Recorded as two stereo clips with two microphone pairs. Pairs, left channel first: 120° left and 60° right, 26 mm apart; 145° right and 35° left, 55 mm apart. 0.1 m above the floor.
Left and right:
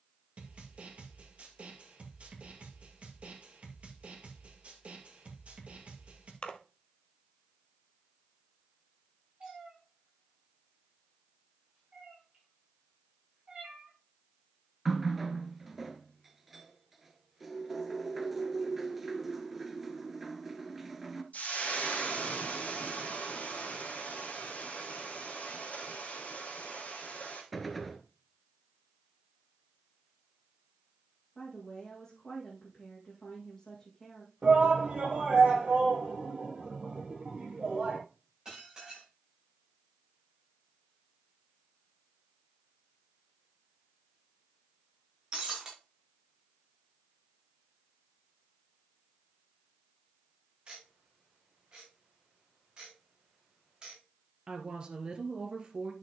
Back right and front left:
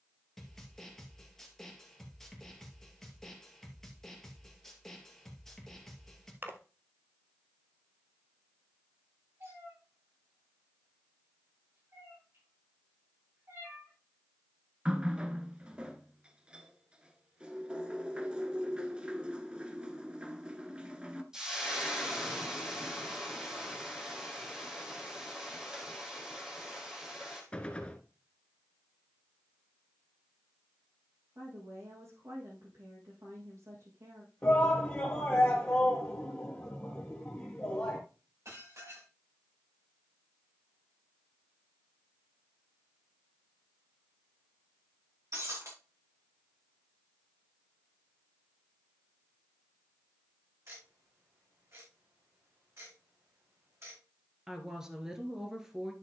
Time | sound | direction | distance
0.4 | a snare drum | 65° right | 2.5 m
6.4 | a splash | 80° left | 1.0 m
9.4 | a cat meowing | 5° left | 4.5 m
14.8 | a running tap | 10° left | 0.9 m
21.3 | frying | 115° left | 2.5 m
27.5 | a gunshot | 150° right | 1.1 m
31.4 | a woman speaking | 55° left | 4.5 m
34.4 | a shout | 80° right | 2.5 m
38.5 | dishes clattering | 15° left | 7.5 m
45.3 | breaking glass | 15° left | 4 m
50.7 | ticking | straight ahead | 4 m
54.5 | a woman speaking | 40° right | 1.8 m